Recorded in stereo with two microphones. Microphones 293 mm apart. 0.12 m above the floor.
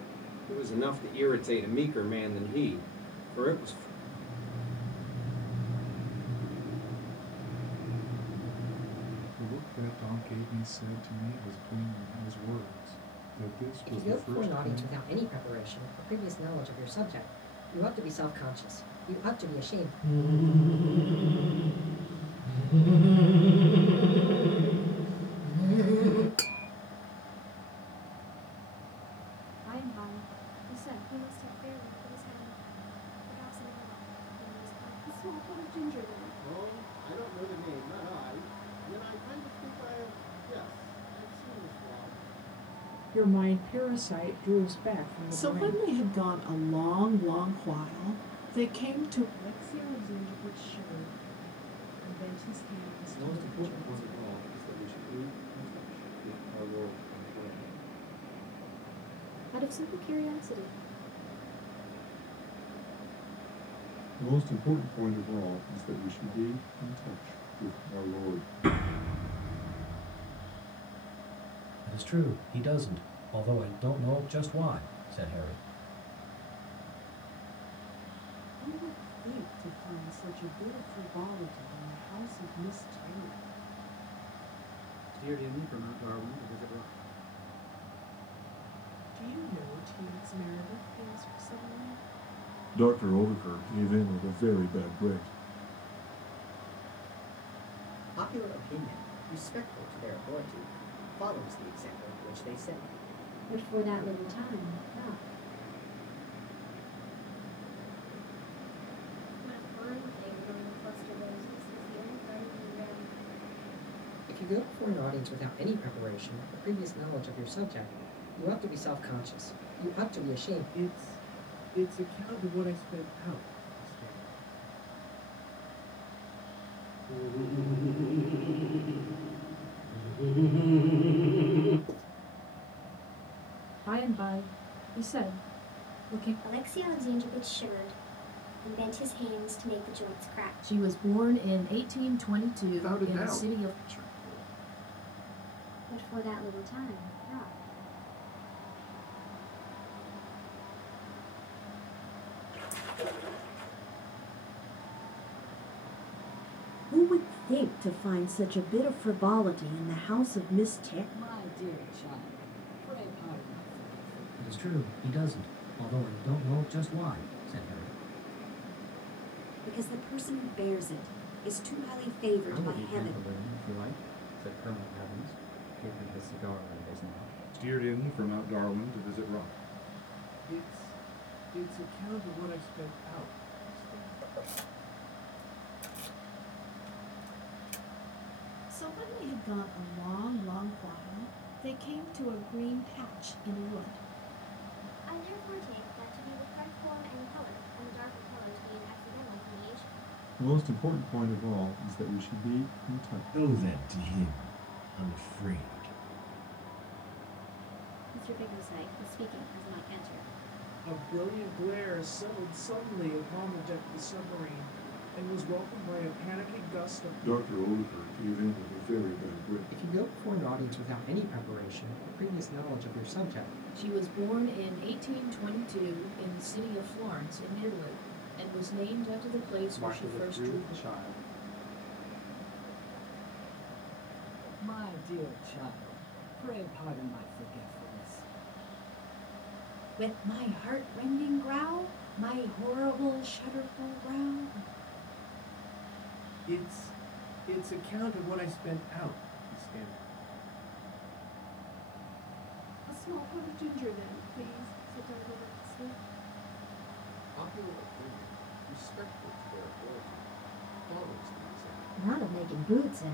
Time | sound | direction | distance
0.5 | a man speaking | 30° left (ahead or behind) | 1.7 m
4.0 | breathing | 50° right (ahead or behind) | 2.5 m
9.4 | a man speaking | 40° right (ahead or behind) | 2 m
13.9 | a man speaking | 55° right (ahead or behind) | 2.5 m
20.0 | laughter | 35° left (ahead or behind) | 2.5 m
26.4 | tapping | 5° left (ahead or behind) | 1.0 m
29.6 | a woman speaking | 10° right (ahead or behind) | 1.3 m
31.1 | a woman speaking | 60° right (ahead or behind) | 3 m
35.0 | a woman speaking | 35° right (ahead or behind) | 2.5 m
36.4 | a man speaking | 35° right (ahead or behind) | 1.3 m
43.1 | a woman speaking | 45° right (ahead or behind) | 2 m
45.3 | a woman speaking | 20° right (ahead or behind) | 1.3 m
49.3 | a woman speaking | 30° left (ahead or behind) | 1.3 m
53.1 | a man speaking | 55° right (ahead or behind) | 2.5 m
59.5 | a woman speaking | 55° right (ahead or behind) | 2.5 m
64.2 | a man speaking | 35° left (ahead or behind) | 1.4 m
68.6 | an explosion | 40° right (ahead or behind) | 1.5 m
71.9 | a man speaking | 60° right (ahead or behind) | 3 m
78.6 | a woman speaking | 70° right (ahead or behind) | 3 m
85.1 | a man speaking | 60° right (ahead or behind) | 3 m
89.2 | a woman speaking | 50° right (ahead or behind) | 1.8 m
92.8 | a man speaking | 15° left (ahead or behind) | 1.1 m
98.2 | a man speaking | 25° left (ahead or behind) | 1.7 m
103.5 | a woman speaking | 30° right (ahead or behind) | 1.3 m
109.4 | a woman speaking | 40° right (ahead or behind) | 2 m
114.3 | a man speaking | 50° right (ahead or behind) | 2 m
120.7 | a man speaking | 50° right (ahead or behind) | 2 m
127.1 | laughter | 30° left (ahead or behind) | 1.4 m
131.9 | writing | 35° right (ahead or behind) | 1.6 m
133.9 | a woman speaking | 10° right (ahead or behind) | 1.3 m
136.4 | a woman speaking | 55° right (ahead or behind) | 3 m
140.6 | a woman speaking | 10° right (ahead or behind) | 1.1 m
142.7 | a man speaking | 5° left (ahead or behind) | 1.5 m
145.9 | a woman speaking | 10° left (ahead or behind) | 1.7 m
152.5 | a splash | 10° left (ahead or behind) | 1.4 m
156.9 | a woman speaking | 5° left (ahead or behind) | 1.2 m
161.1 | a man speaking | 15° left (ahead or behind) | 1.2 m
164.4 | a man speaking | 35° left (ahead or behind) | 1.8 m
169.7 | a woman speaking | 25° left (ahead or behind) | 1.5 m
172.5 | a man speaking | 40° right (ahead or behind) | 1.8 m
177.5 | a man speaking | 30° right (ahead or behind) | 1.5 m
180.5 | a man speaking | 15° right (ahead or behind) | 1.1 m
184.2 | keys jangling | 25° right (ahead or behind) | 1.2 m
188.7 | a woman speaking | 25° left (ahead or behind) | 1.2 m
195.1 | a woman speaking | 70° right (ahead or behind) | 3 m
200.4 | a man speaking | 20° left (ahead or behind) | 1.1 m
203.3 | a man speaking | 65° right (ahead or behind) | 3 m
208.1 | a woman speaking | 50° right (ahead or behind) | 3 m
210.8 | a woman speaking | 35° right (ahead or behind) | 1.6 m
217.2 | a man speaking | 35° left (ahead or behind) | 1.5 m
219.7 | a man speaking | 45° right (ahead or behind) | 2 m
223.8 | a woman speaking | 55° right (ahead or behind) | 3 m
229.8 | a man speaking | 20° right (ahead or behind) | 1.4 m
234.6 | a man speaking | 5° left (ahead or behind) | 1.1 m
240.0 | a woman speaking | 50° right (ahead or behind) | 2.5 m
246.5 | a man speaking | 35° left (ahead or behind) | 1.5 m
252.9 | a woman speaking | 65° right (ahead or behind) | 2.5 m
257.4 | a man speaking | 50° right (ahead or behind) | 3 m
262.0 | a woman speaking | 30° right (ahead or behind) | 1.2 m